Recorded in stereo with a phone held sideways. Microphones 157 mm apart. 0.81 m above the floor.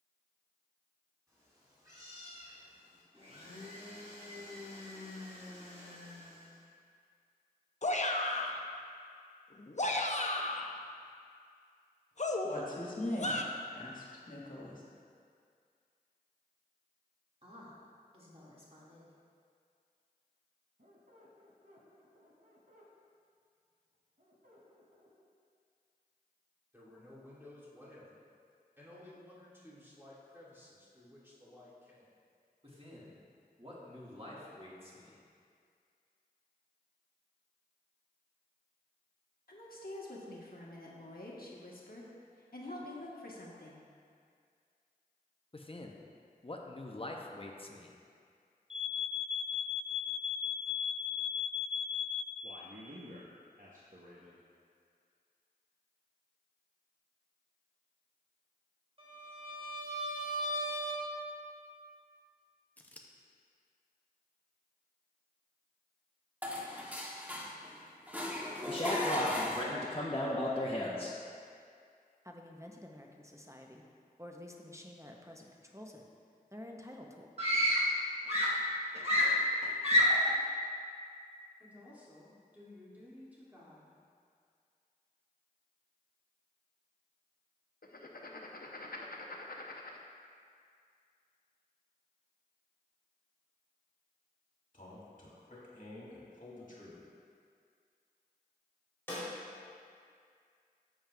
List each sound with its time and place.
1.3 s a cat meowing: 20° right (ahead or behind), 2.5 m
3.1 s a blender: 40° right (ahead or behind), 2 m
7.8 s a shout: 50° left (ahead or behind), 0.6 m
12.4 s a woman speaking: 60° left (ahead or behind), 1.5 m
17.4 s a woman speaking: 40° right (ahead or behind), 1.6 m
20.8 s a squeak: 60° right (ahead or behind), 1.2 m
26.7 s a man speaking: 15° right (ahead or behind), 2.5 m
32.6 s a man speaking: 35° right (ahead or behind), 1.6 m
39.5 s a woman speaking: 70° left (ahead or behind), 1.3 m
45.5 s a man speaking: 35° left (ahead or behind), 0.7 m
48.7 s an alarm: 35° left (ahead or behind), 0.5 m
52.4 s a man speaking: 55° right (ahead or behind), 0.8 m
59.0 s a violin: 40° right (ahead or behind), 3 m
62.8 s scissors: 10° left (ahead or behind), 0.6 m
66.4 s dishes clattering: 10° right (ahead or behind), 0.9 m
68.7 s a man speaking: 35° left (ahead or behind), 0.8 m
72.2 s a woman speaking: 20° right (ahead or behind), 0.6 m
77.4 s a scream: 40° right (ahead or behind), 1.0 m
81.6 s a woman speaking: 10° right (ahead or behind), 2 m
87.8 s writing: 70° left (ahead or behind), 0.6 m
94.7 s a man speaking: 55° left (ahead or behind), 1.8 m
99.1 s a snare drum: 15° left (ahead or behind), 2.5 m